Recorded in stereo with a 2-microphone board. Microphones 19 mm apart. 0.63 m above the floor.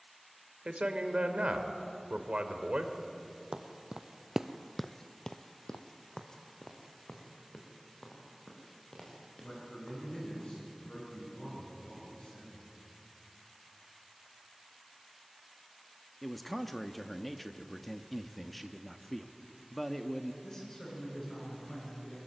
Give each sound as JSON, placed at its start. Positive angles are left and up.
{"t": 0.7, "sound": "a man speaking", "side_deg": -70, "distance_m": 2.0}
{"t": 3.5, "sound": "footsteps", "side_deg": -30, "distance_m": 1.9}
{"t": 9.4, "sound": "a man speaking", "side_deg": 50, "distance_m": 8.5}
{"t": 16.2, "sound": "a man speaking", "side_deg": 5, "distance_m": 1.0}
{"t": 20.4, "sound": "a man speaking", "side_deg": 40, "distance_m": 8.0}